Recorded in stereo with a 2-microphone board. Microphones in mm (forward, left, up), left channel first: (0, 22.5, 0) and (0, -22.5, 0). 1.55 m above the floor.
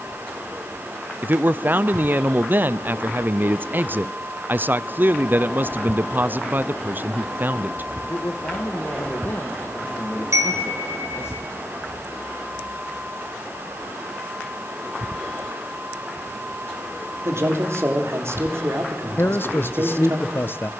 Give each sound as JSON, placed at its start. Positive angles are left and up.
{"t": 1.2, "sound": "a man speaking", "side_deg": -45, "distance_m": 0.6}
{"t": 8.0, "sound": "a man speaking", "side_deg": 75, "distance_m": 2.0}
{"t": 10.3, "sound": "a chime", "side_deg": -85, "distance_m": 3.0}
{"t": 17.2, "sound": "a man speaking", "side_deg": -65, "distance_m": 3.5}
{"t": 19.2, "sound": "a man speaking", "side_deg": 50, "distance_m": 0.6}